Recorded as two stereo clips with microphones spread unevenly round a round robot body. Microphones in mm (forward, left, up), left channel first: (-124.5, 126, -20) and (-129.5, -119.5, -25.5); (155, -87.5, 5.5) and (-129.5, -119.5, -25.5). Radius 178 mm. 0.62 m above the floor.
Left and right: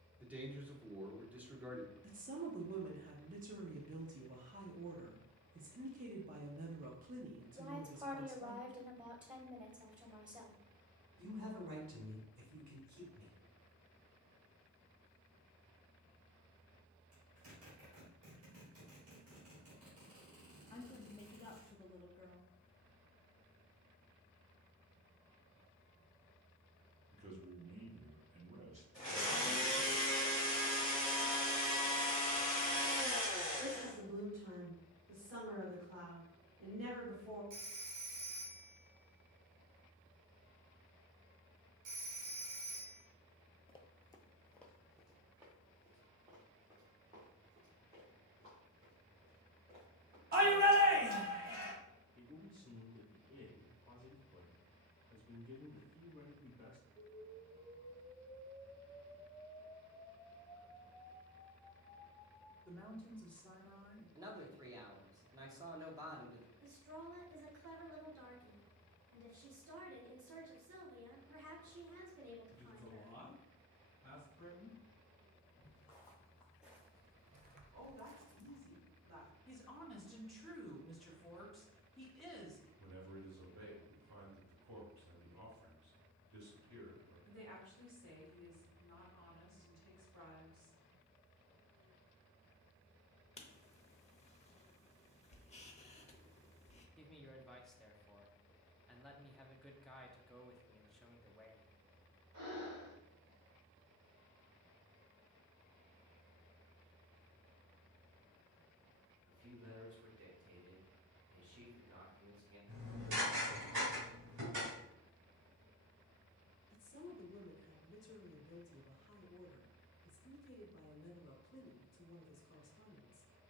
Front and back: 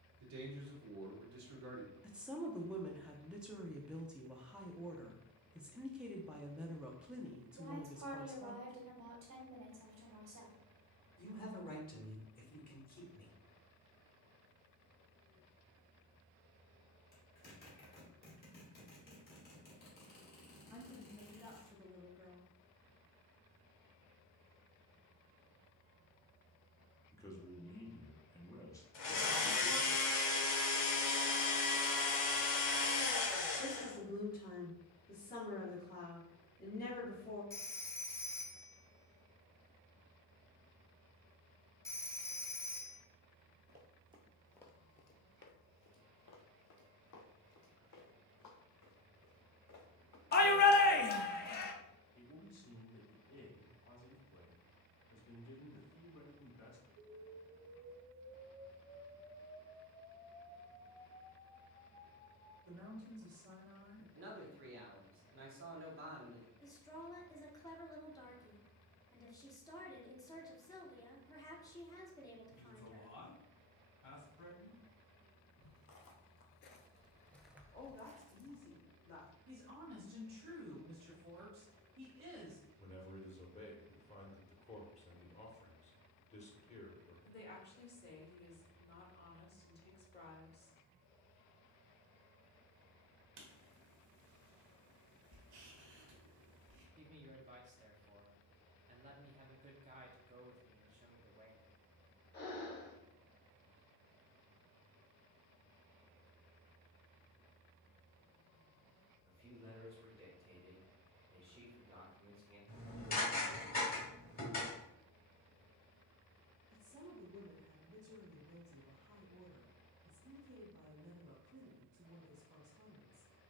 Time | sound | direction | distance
0.2 | a man speaking | 175° right | 1.0 m
2.0 | a woman speaking | 100° right | 0.7 m
7.5 | a woman speaking | 165° right | 1.9 m
11.2 | a man speaking | 55° right | 2 m
17.1 | a zipper | 50° right | 2.0 m
20.7 | a woman speaking | 130° left | 0.6 m
27.1 | a man speaking | 75° right | 0.9 m
28.9 | a blender | 5° right | 2.0 m
33.6 | a woman speaking | 55° right | 1.9 m
37.5 | a phone ringing | 75° right | 1.0 m
43.7 | running footsteps | 145° left | 0.7 m
50.3 | a shout | 45° right | 0.8 m
52.1 | a man speaking | 20° right | 2.0 m
57.0 | an explosion | 165° left | 1.7 m
62.6 | a woman speaking | 175° left | 1.7 m
64.2 | a man speaking | 160° right | 1.2 m
66.6 | a woman speaking | 75° right | 1.4 m
72.5 | a man speaking | 5° right | 2.0 m
75.6 | footsteps | 20° left | 1.1 m
77.7 | a woman speaking | 50° right | 2.5 m
79.5 | a woman speaking | straight behind | 1.4 m
82.8 | a man speaking | 65° right | 1.7 m
87.2 | a woman speaking | 50° right | 2 m
93.4 | writing | 155° left | 0.9 m
97.0 | a man speaking | straight behind | 0.7 m
102.3 | breathing | 50° right | 2.5 m
109.2 | a man speaking | 100° right | 1.5 m
112.7 | dishes clattering | 55° right | 2 m
116.7 | a woman speaking | 125° left | 1.7 m